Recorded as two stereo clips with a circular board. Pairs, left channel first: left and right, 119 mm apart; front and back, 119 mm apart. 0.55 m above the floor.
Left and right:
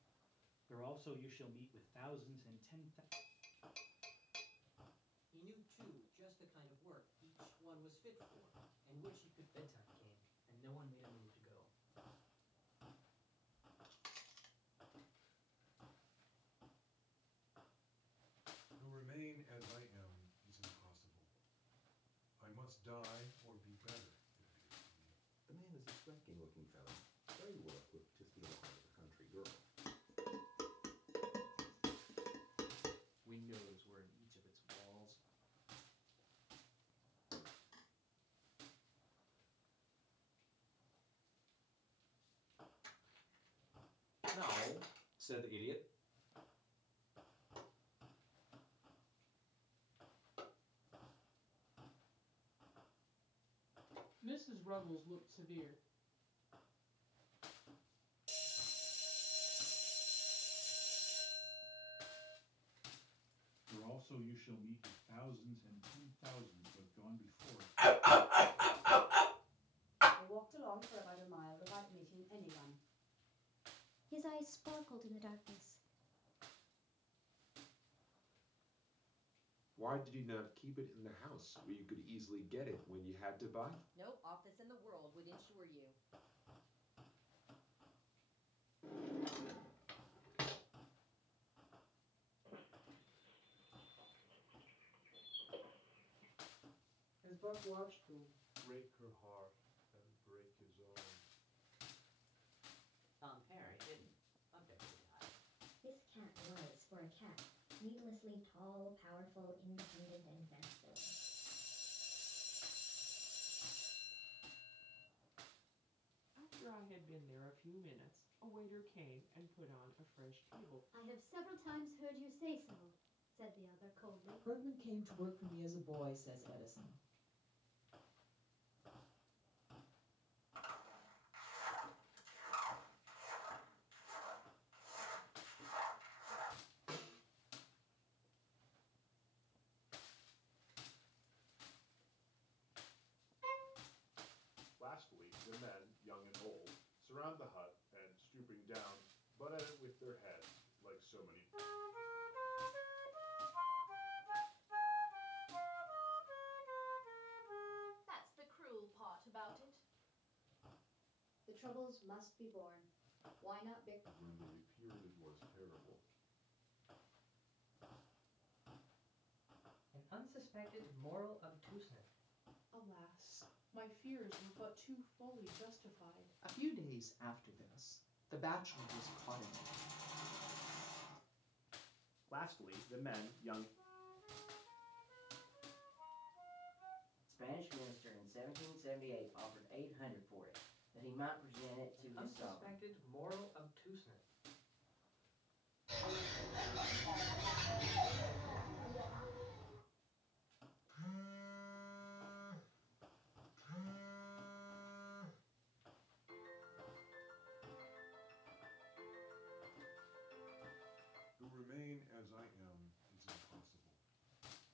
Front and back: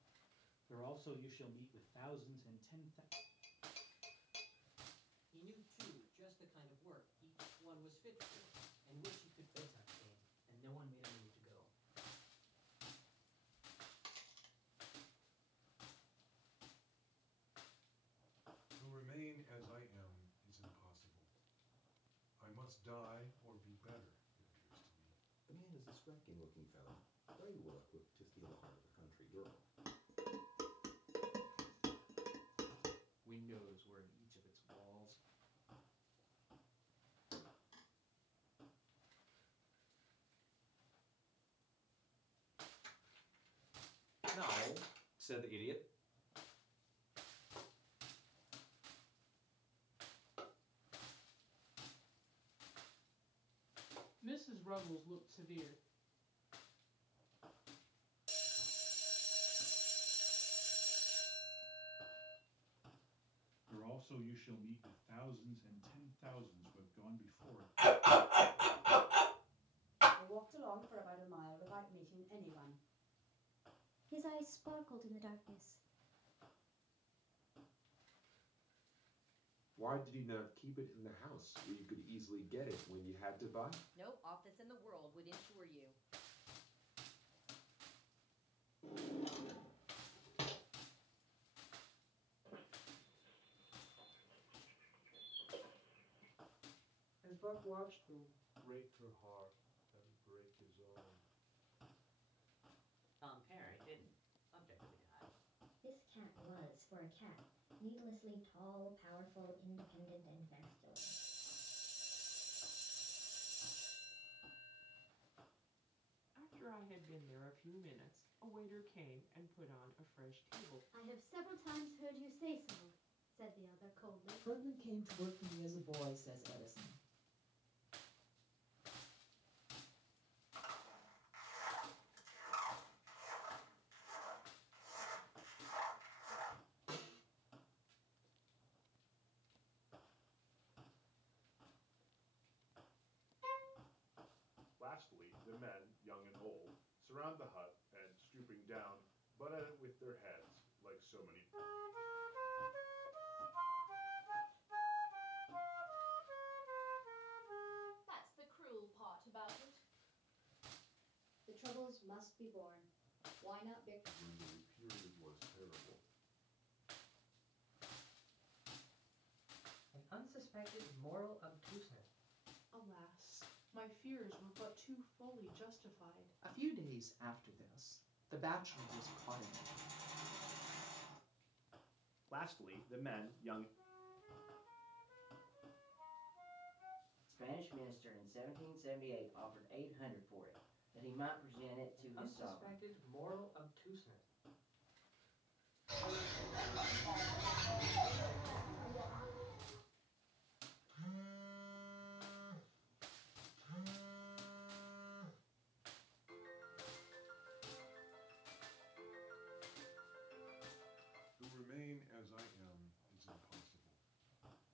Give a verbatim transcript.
For also you shall meet with thousands and ten thousands. He knew, too, just the kind of work each one was fit for, and which he could fit. Bedtime came, and no one made a move to go. To remain as I am is impossible. I must die or be better, it appears to me. The man is a striking-looking fellow, very well equipped to steal the heart of a country girl. Windows were in each of its walls. No, said the idiot. Missus Ruggles looked severe. For also you shall meet with thousands and ten thousands who have gone before. They walked along for about a mile without meeting anyone. His eyes sparkled in the darkness. Why did you not keep it in the house where you could easily get it when you had to buy? No office in the world would insure you. As Buck watched them break her heart and break his own. Tom Parry didn't object to the guy. This cat was, for a cat, needlessly tall, powerful, independent, and masculine. After I had been there a few minutes, a waiter came and put on a fresh table. I have several times heard you say so, said the other coldly. Ferdinand came to work for me as a boy, says Edison. Lastly, the men, young and old, surround the hut, and, stooping down, butt at it with their heads, like so many... That's the cruel part about it. The troubles must be borne. Why not bicker? When the period was terrible. An unsuspected moral obtuseness. Alas, my fears were but too fully justified. A few days after this, the bachelor was caught in. Lastly, the men, young... Spanish minister in seventeen seventy-eight offered eight hundred for it, that he might present it to his sovereign. Unsuspected moral obtuseness. To remain as I am is impossible.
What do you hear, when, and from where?
0.7 s a man speaking: 15° left, 0.9 m
3.1 s a bell: 10° left, 0.5 m
5.3 s a man speaking: 135° right, 2.0 m
9.5 s a man speaking: 135° left, 1.2 m
13.5 s a crack: 170° left, 0.8 m
18.8 s a man speaking: 110° right, 2.5 m
25.5 s a man speaking: 20° right, 0.8 m
29.9 s dishes clattering: 140° left, 0.5 m
33.2 s a man speaking: 130° right, 0.7 m
37.3 s a thud: 40° left, 1.0 m
42.8 s crushing: 135° right, 2.0 m
44.3 s a man speaking: 105° right, 0.9 m
47.5 s chopping: 105° right, 1.6 m
54.2 s a woman speaking: 95° right, 1.6 m
58.3 s a bell: 80° right, 1.0 m
63.7 s a man speaking: 100° left, 1.2 m
67.8 s a dog barking: 155° right, 1.6 m
70.2 s a woman speaking: 130° left, 1.5 m
74.1 s a woman speaking: 170° left, 0.6 m
79.8 s a man speaking: 5° left, 0.9 m
84.0 s a woman speaking: 105° right, 0.7 m
88.8 s a drawer: 15° left, 0.6 m
92.5 s a squeak: 130° right, 1.1 m
97.2 s a woman speaking: 105° right, 2.0 m
98.6 s a man speaking: 165° right, 1.3 m
103.2 s a man speaking: 90° right, 1.1 m
105.8 s a woman speaking: 140° right, 1.9 m
111.0 s a bell: 135° right, 1.0 m
116.3 s a woman speaking: 90° right, 1.4 m
120.9 s a woman speaking: 130° right, 2 m
124.5 s a woman speaking: 135° right, 1.7 m
130.6 s a zipper: 125° right, 1.5 m
136.9 s a snare drum: 170° right, 1.3 m
143.4 s a violin: 150° right, 2 m
144.8 s a man speaking: 115° left, 1.1 m
151.5 s a flute: 140° right, 0.5 m
158.1 s a woman speaking: 5° left, 1.1 m
161.5 s a woman speaking: 175° right, 1.2 m
164.1 s a man speaking: 105° right, 1.6 m
169.9 s a man speaking: 110° right, 2.5 m
172.7 s a woman speaking: 105° right, 2 m
176.4 s a woman speaking: 135° left, 0.9 m
178.7 s keys jangling: 140° left, 1.1 m
182.3 s a man speaking: 85° left, 0.7 m
183.8 s a flute: 115° left, 1.2 m
187.3 s a man speaking: 155° right, 2.0 m
192.0 s a man speaking: 25° left, 1.3 m
195.9 s a bird: 110° right, 2.5 m
200.9 s a phone buzzing: 150° left, 0.8 m
206.3 s a piano: 100° right, 2 m
211.4 s a man speaking: 115° right, 0.7 m